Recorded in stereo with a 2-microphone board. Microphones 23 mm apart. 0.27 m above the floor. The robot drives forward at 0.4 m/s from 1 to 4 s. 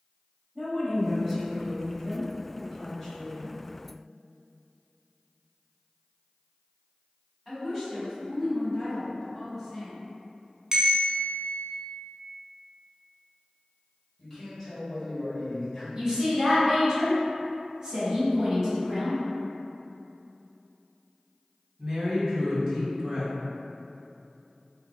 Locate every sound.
0.6 s a woman speaking: centre (ahead or behind), 1.0 m
7.5 s a woman speaking: 5° right (ahead or behind), 1.9 m
10.7 s a bell: 30° right (ahead or behind), 0.7 m
14.2 s a man speaking: 20° left (ahead or behind), 1.5 m
15.9 s a woman speaking: 20° right (ahead or behind), 1.2 m
21.8 s a woman speaking: 30° right (ahead or behind), 1.4 m